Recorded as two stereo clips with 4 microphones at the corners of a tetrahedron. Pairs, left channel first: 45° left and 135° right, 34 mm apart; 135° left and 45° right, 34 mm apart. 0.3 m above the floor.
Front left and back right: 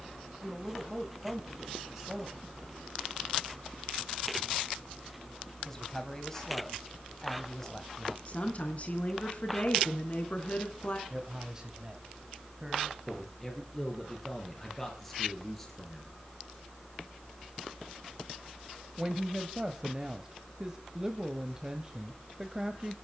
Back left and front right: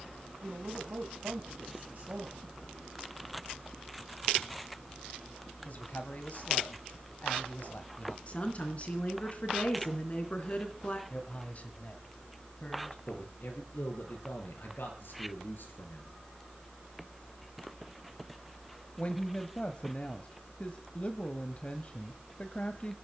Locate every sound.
0.4 s a woman speaking: 55° right, 1.8 m
5.7 s a man speaking: 120° left, 2.5 m
8.3 s a woman speaking: 85° left, 3 m
11.1 s a man speaking: 165° left, 2.5 m
13.1 s a man speaking: 130° left, 4.5 m
19.0 s a woman speaking: 165° left, 1.3 m